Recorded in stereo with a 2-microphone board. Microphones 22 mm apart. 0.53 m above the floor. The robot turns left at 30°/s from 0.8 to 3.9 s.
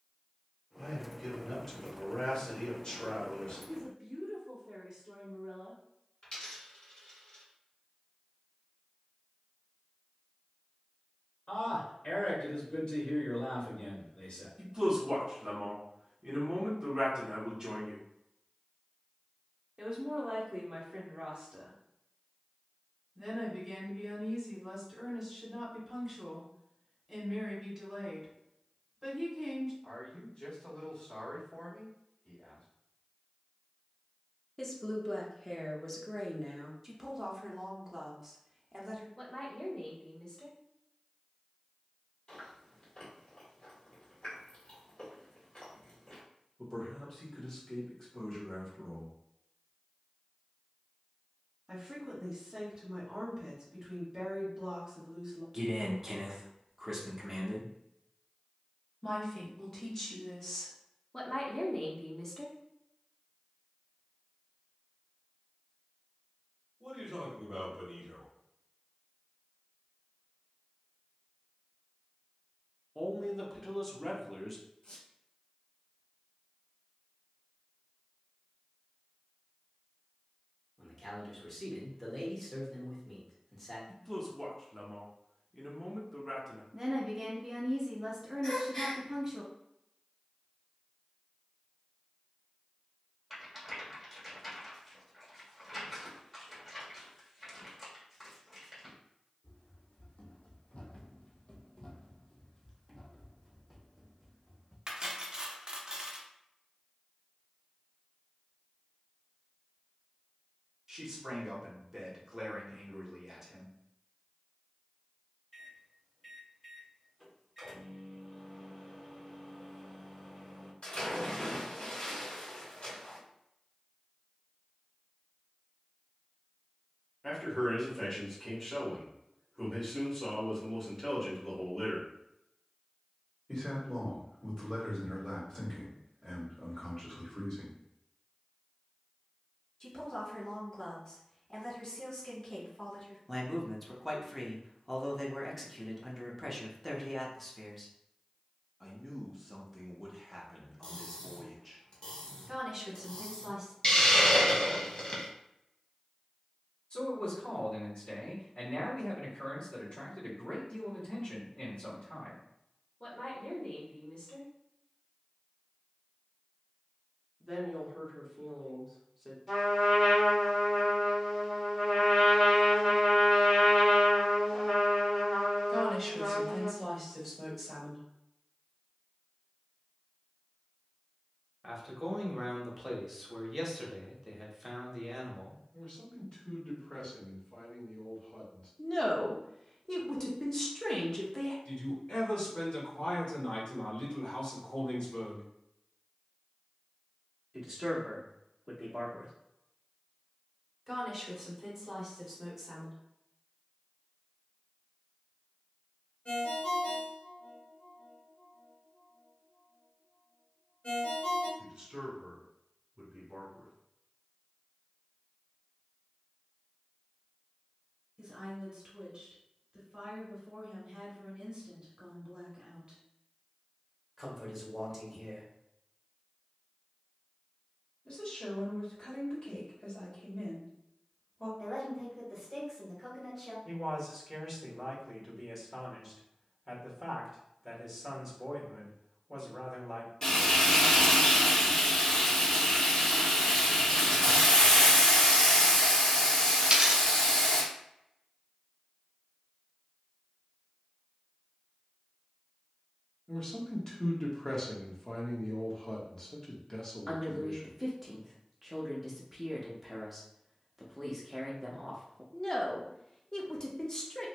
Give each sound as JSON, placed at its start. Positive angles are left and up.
{"t": 0.8, "sound": "a man speaking", "azimuth_deg": -170, "distance_m": 1.6}
{"t": 3.6, "sound": "a woman speaking", "side_deg": -25, "distance_m": 1.1}
{"t": 6.2, "sound": "a dropped coin", "side_deg": 45, "distance_m": 1.9}
{"t": 11.5, "sound": "a man speaking", "side_deg": 50, "distance_m": 1.5}
{"t": 14.6, "sound": "a man speaking", "side_deg": -30, "distance_m": 1.2}
{"t": 19.8, "sound": "a woman speaking", "side_deg": -45, "distance_m": 1.0}
{"t": 23.1, "sound": "a woman speaking", "side_deg": -10, "distance_m": 1.8}
{"t": 29.8, "sound": "a man speaking", "side_deg": 45, "distance_m": 1.8}
{"t": 34.6, "sound": "a woman speaking", "side_deg": 15, "distance_m": 0.7}
{"t": 36.8, "sound": "a woman speaking", "side_deg": -5, "distance_m": 0.9}
{"t": 39.2, "sound": "a woman speaking", "side_deg": 35, "distance_m": 1.4}
{"t": 42.3, "sound": "chewing", "side_deg": 45, "distance_m": 1.7}
{"t": 46.6, "sound": "a man speaking", "side_deg": 30, "distance_m": 1.6}
{"t": 51.7, "sound": "a woman speaking", "side_deg": -20, "distance_m": 1.5}
{"t": 55.5, "sound": "a man speaking", "side_deg": -10, "distance_m": 0.7}
{"t": 59.0, "sound": "a woman speaking", "side_deg": 25, "distance_m": 1.1}
{"t": 61.1, "sound": "a woman speaking", "side_deg": 20, "distance_m": 0.8}
{"t": 66.8, "sound": "a man speaking", "side_deg": -30, "distance_m": 1.3}
{"t": 73.0, "sound": "a man speaking", "side_deg": 10, "distance_m": 0.8}
{"t": 74.8, "sound": "a squeak", "side_deg": 40, "distance_m": 1.3}
{"t": 80.8, "sound": "a man speaking", "side_deg": 10, "distance_m": 1.2}
{"t": 83.9, "sound": "a man speaking", "side_deg": 10, "distance_m": 0.6}
{"t": 86.7, "sound": "a woman speaking", "side_deg": -20, "distance_m": 0.7}
{"t": 88.4, "sound": "a gasp", "side_deg": 35, "distance_m": 1.6}
{"t": 93.3, "sound": "a rattle", "side_deg": 5, "distance_m": 1.9}
{"t": 99.4, "sound": "running footsteps", "side_deg": 65, "distance_m": 1.5}
{"t": 104.9, "sound": "cutlery clinking", "side_deg": -35, "distance_m": 0.6}
{"t": 110.9, "sound": "a man speaking", "side_deg": -20, "distance_m": 1.1}
{"t": 115.5, "sound": "a microwave", "side_deg": 20, "distance_m": 1.7}
{"t": 120.8, "sound": "a splash", "side_deg": 60, "distance_m": 1.9}
{"t": 127.2, "sound": "a man speaking", "side_deg": 10, "distance_m": 1.5}
{"t": 133.5, "sound": "a man speaking", "side_deg": 15, "distance_m": 1.8}
{"t": 139.8, "sound": "a woman speaking", "side_deg": 30, "distance_m": 1.5}
{"t": 143.3, "sound": "a man speaking", "side_deg": 10, "distance_m": 0.8}
{"t": 148.8, "sound": "a man speaking", "side_deg": 0, "distance_m": 0.6}
{"t": 150.8, "sound": "cutlery clinking", "side_deg": 45, "distance_m": 1.1}
{"t": 152.5, "sound": "a woman speaking", "side_deg": -15, "distance_m": 1.7}
{"t": 153.8, "sound": "a hiss", "side_deg": 50, "distance_m": 0.8}
{"t": 156.9, "sound": "a man speaking", "side_deg": 55, "distance_m": 1.5}
{"t": 163.0, "sound": "a woman speaking", "side_deg": 60, "distance_m": 1.5}
{"t": 167.4, "sound": "a woman speaking", "side_deg": -5, "distance_m": 0.9}
{"t": 169.5, "sound": "a trumpet", "side_deg": 15, "distance_m": 1.2}
{"t": 175.7, "sound": "a woman speaking", "side_deg": 10, "distance_m": 2.0}
{"t": 181.6, "sound": "a man speaking", "side_deg": -5, "distance_m": 0.9}
{"t": 185.7, "sound": "a man speaking", "side_deg": 45, "distance_m": 1.9}
{"t": 188.8, "sound": "a woman speaking", "side_deg": 25, "distance_m": 0.8}
{"t": 191.7, "sound": "a man speaking", "side_deg": 55, "distance_m": 1.8}
{"t": 197.5, "sound": "a man speaking", "side_deg": -20, "distance_m": 1.0}
{"t": 200.9, "sound": "a woman speaking", "side_deg": -5, "distance_m": 1.6}
{"t": 206.2, "sound": "a ringtone", "side_deg": 65, "distance_m": 1.0}
{"t": 211.6, "sound": "a man speaking", "side_deg": -40, "distance_m": 1.5}
{"t": 218.2, "sound": "a woman speaking", "side_deg": -45, "distance_m": 1.3}
{"t": 224.2, "sound": "a man speaking", "side_deg": 0, "distance_m": 1.7}
{"t": 228.1, "sound": "a woman speaking", "side_deg": 45, "distance_m": 1.9}
{"t": 231.6, "sound": "a woman speaking", "side_deg": -5, "distance_m": 1.6}
{"t": 233.7, "sound": "a man speaking", "side_deg": 0, "distance_m": 1.5}
{"t": 240.2, "sound": "frying", "side_deg": 30, "distance_m": 1.5}
{"t": 246.6, "sound": "a dropped coin", "side_deg": -35, "distance_m": 0.6}
{"t": 253.3, "sound": "a man speaking", "side_deg": 25, "distance_m": 0.8}
{"t": 257.1, "sound": "a woman speaking", "side_deg": -5, "distance_m": 0.6}
{"t": 262.3, "sound": "a woman speaking", "side_deg": 30, "distance_m": 0.7}